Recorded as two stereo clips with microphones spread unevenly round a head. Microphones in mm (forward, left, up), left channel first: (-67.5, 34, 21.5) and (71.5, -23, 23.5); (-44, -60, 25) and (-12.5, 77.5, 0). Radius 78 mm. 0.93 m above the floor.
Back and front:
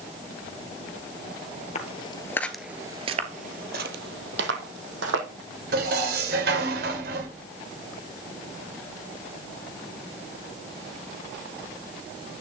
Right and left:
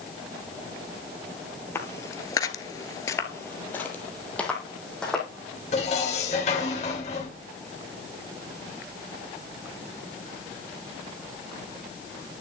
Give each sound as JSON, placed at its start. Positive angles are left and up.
{"t": 1.8, "sound": "footsteps", "azimuth_deg": -160, "distance_m": 1.4}
{"t": 5.7, "sound": "dishes clattering", "azimuth_deg": -50, "distance_m": 2.5}